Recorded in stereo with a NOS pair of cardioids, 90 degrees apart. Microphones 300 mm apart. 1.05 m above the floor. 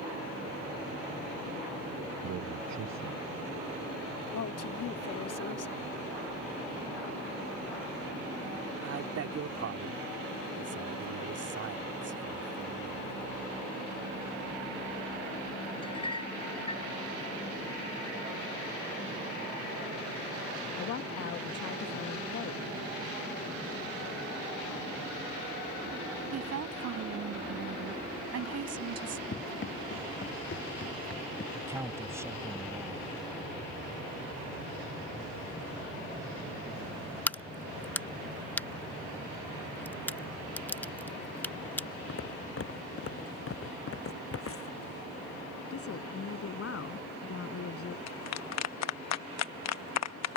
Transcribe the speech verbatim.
Woe to you for this answer. I beg your pardon. As I was silence for a moment. I walked out and tried to find the boat. I felt following and hastened to speak. The Countess shut me down. Is it another well? Don't lose it.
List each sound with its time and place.
2.2 s a man speaking: 65° right
4.3 s a woman speaking: 55° left
8.8 s a man speaking: 55° right
15.8 s a clink: 15° left
20.8 s a woman speaking: 50° left
26.3 s a woman speaking: 55° right
29.3 s running footsteps: 40° left
31.6 s a man speaking: 10° right
37.3 s a crack: 5° left
42.1 s footsteps: 45° left
45.7 s a woman speaking: 50° left
48.1 s a clap: 60° left